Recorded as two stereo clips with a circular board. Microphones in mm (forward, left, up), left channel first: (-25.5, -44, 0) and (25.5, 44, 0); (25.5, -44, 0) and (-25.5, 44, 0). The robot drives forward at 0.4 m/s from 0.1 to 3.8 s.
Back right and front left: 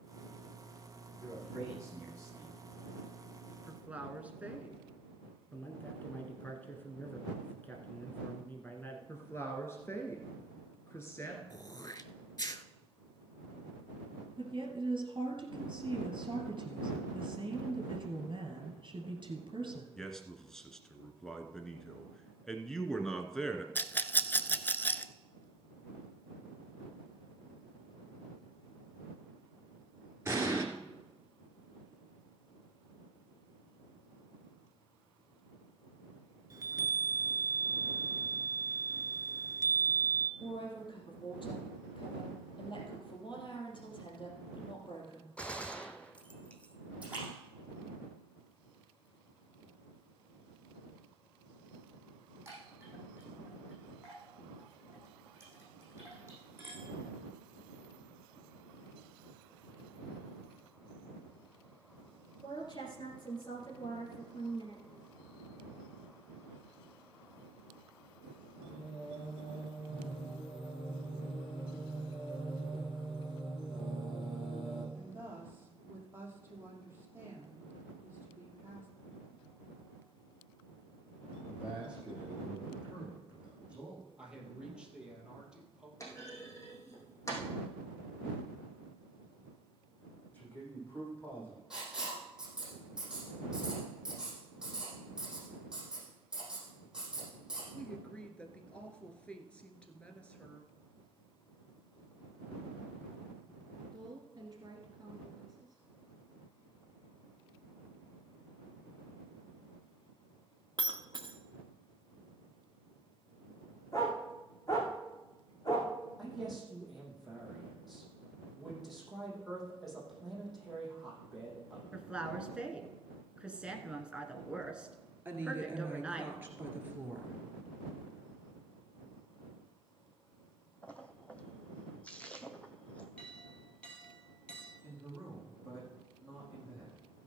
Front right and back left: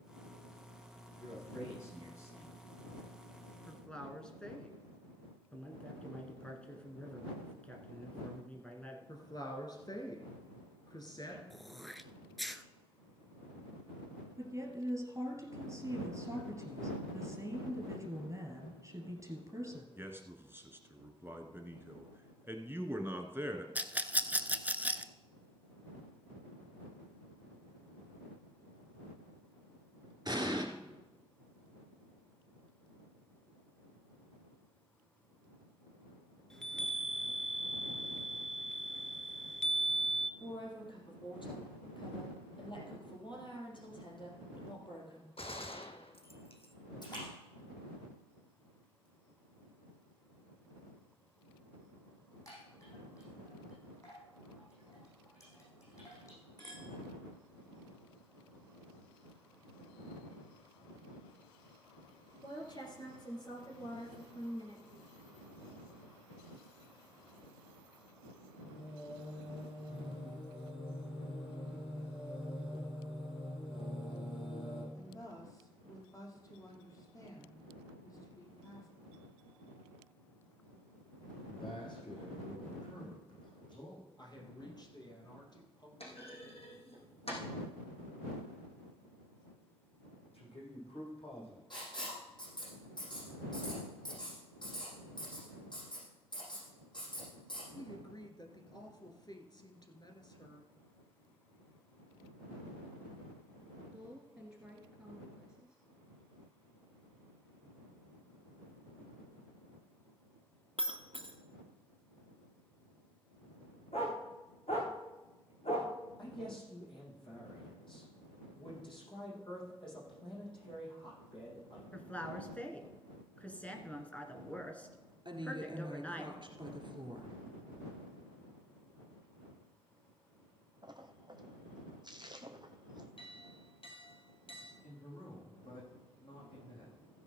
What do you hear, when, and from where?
1.2 s a man speaking: straight ahead, 6 m
3.7 s a woman speaking: 10° left, 1.1 m
5.5 s a man speaking: 110° right, 1.1 m
9.1 s a woman speaking: 70° right, 1.4 m
11.5 s throat clearing: 150° right, 0.6 m
14.4 s a woman speaking: 70° left, 2.0 m
20.0 s a man speaking: 160° left, 1.2 m
23.8 s a rattle: 175° right, 0.5 m
30.2 s an explosion: 110° left, 2.0 m
36.5 s a chime: 20° left, 0.6 m
40.4 s a woman speaking: 90° right, 3 m
45.4 s a gunshot: 40° right, 0.9 m
47.0 s a splash: 15° right, 5.5 m
52.5 s a chime: 5° right, 6.5 m
56.6 s a clink: 10° right, 5 m
62.4 s a woman speaking: 90° right, 2.5 m
68.6 s singing: 35° right, 4 m
74.9 s a woman speaking: 5° right, 3.5 m
81.5 s a man speaking: 20° right, 5.5 m
84.2 s a man speaking: 20° right, 3.5 m
86.0 s a clunk: 60° right, 4 m
90.3 s a man speaking: 45° right, 6 m
91.7 s writing: 20° right, 5.5 m
97.7 s a woman speaking: 45° right, 1.6 m
103.9 s a woman speaking: 45° left, 1.5 m
110.8 s breaking glass: 100° left, 1.4 m
113.9 s a dog barking: 65° right, 4 m
116.2 s a man speaking: 30° right, 5 m
121.9 s a woman speaking: 5° right, 1.4 m
125.2 s a woman speaking: 125° left, 2 m
130.8 s a splash: 165° left, 1.1 m
133.2 s a clink: 40° right, 2.5 m
134.8 s a man speaking: 25° right, 6.5 m